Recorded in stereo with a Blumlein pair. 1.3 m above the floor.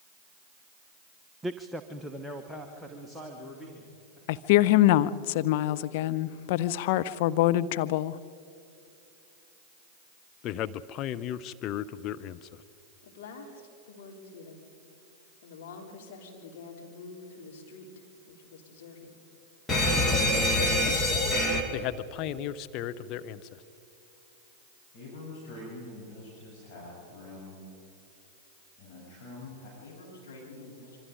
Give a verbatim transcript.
Dick stepped into the narrow path cut in the side of the ravine. I fear him not, said Miles again, but his heart foreboded trouble. They had the pioneer spirit of their ancestors. At last, the word was given, and the long procession began to move through the street, which was deserted. They had the pioneer spirit of their ancestors. Abram straightened and finished his hat brim in a trim hat. Abram straightened and finished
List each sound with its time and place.
1.4 s a man speaking: 10° right, 0.6 m; by 4.2 s 10° left, 3.5 m
4.3 s a woman speaking: 50° left, 0.7 m
10.4 s a man speaking: 35° left, 0.6 m
13.0 s a woman speaking: 55° left, 4 m
19.7 s a fire alarm: 10° left, 2.5 m
21.7 s a man speaking: 40° left, 0.9 m
24.9 s a man speaking: 35° left, 8 m
29.8 s a man speaking: 70° left, 8.5 m